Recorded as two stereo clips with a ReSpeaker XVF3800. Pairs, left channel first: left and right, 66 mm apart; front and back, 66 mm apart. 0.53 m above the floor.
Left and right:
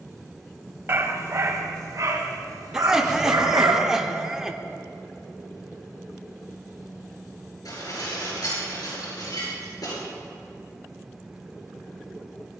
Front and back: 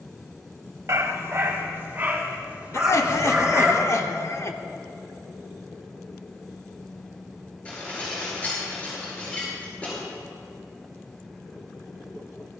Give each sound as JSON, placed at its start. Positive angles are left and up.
{"t": 0.9, "sound": "a dog barking", "azimuth_deg": -135, "distance_m": 1.0}
{"t": 2.7, "sound": "laughter", "azimuth_deg": -10, "distance_m": 1.2}
{"t": 7.7, "sound": "dishes clattering", "azimuth_deg": 70, "distance_m": 5.5}